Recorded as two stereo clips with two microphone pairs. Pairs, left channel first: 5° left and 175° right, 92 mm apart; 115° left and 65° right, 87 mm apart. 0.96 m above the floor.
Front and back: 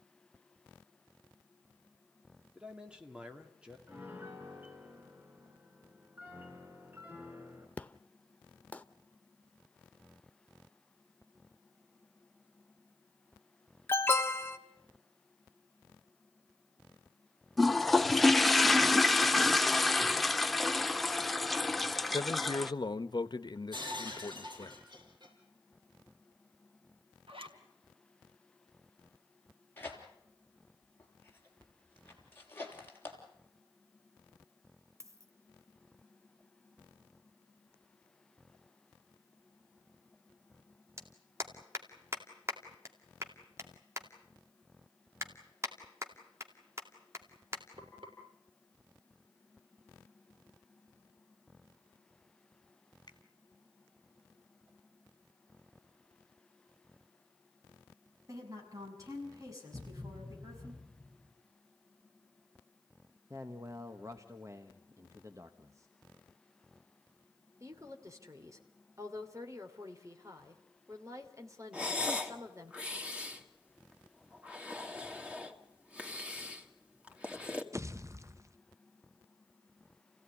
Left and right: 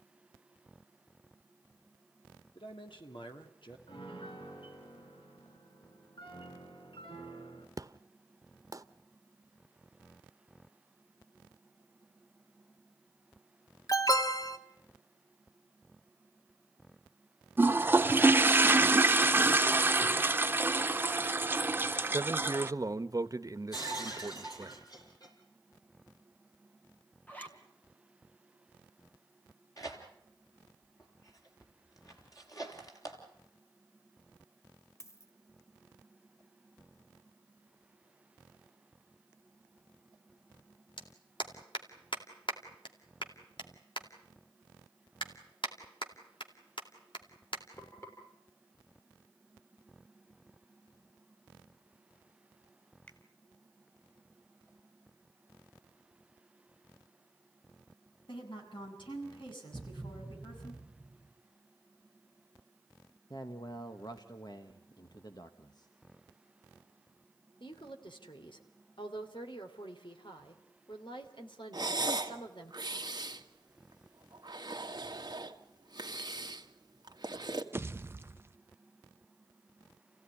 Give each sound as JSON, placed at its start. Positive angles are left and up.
{"t": 2.5, "sound": "a man speaking", "azimuth_deg": 105, "distance_m": 3.0}
{"t": 3.9, "sound": "a piano", "azimuth_deg": 115, "distance_m": 3.5}
{"t": 7.8, "sound": "an explosion", "azimuth_deg": -60, "distance_m": 0.7}
{"t": 13.9, "sound": "an alarm", "azimuth_deg": 70, "distance_m": 1.5}
{"t": 17.6, "sound": "a toilet flushing", "azimuth_deg": -85, "distance_m": 0.6}
{"t": 22.1, "sound": "a man speaking", "azimuth_deg": -25, "distance_m": 1.1}
{"t": 23.7, "sound": "breaking glass", "azimuth_deg": 150, "distance_m": 4.5}
{"t": 27.3, "sound": "a zipper", "azimuth_deg": -175, "distance_m": 2.5}
{"t": 29.8, "sound": "tearing paper", "azimuth_deg": 70, "distance_m": 3.5}
{"t": 35.0, "sound": "a dropped coin", "azimuth_deg": 145, "distance_m": 0.9}
{"t": 41.0, "sound": "a clap", "azimuth_deg": 125, "distance_m": 2.5}
{"t": 47.8, "sound": "frying", "azimuth_deg": 165, "distance_m": 7.0}
{"t": 53.1, "sound": "a finger snap", "azimuth_deg": 45, "distance_m": 3.5}
{"t": 58.3, "sound": "a woman speaking", "azimuth_deg": 130, "distance_m": 7.5}
{"t": 59.7, "sound": "a thud", "azimuth_deg": -125, "distance_m": 1.6}
{"t": 63.3, "sound": "a man speaking", "azimuth_deg": 135, "distance_m": 1.3}
{"t": 67.6, "sound": "a woman speaking", "azimuth_deg": 130, "distance_m": 3.0}
{"t": 71.7, "sound": "breathing", "azimuth_deg": -100, "distance_m": 1.7}
{"t": 77.7, "sound": "a pop", "azimuth_deg": -130, "distance_m": 0.6}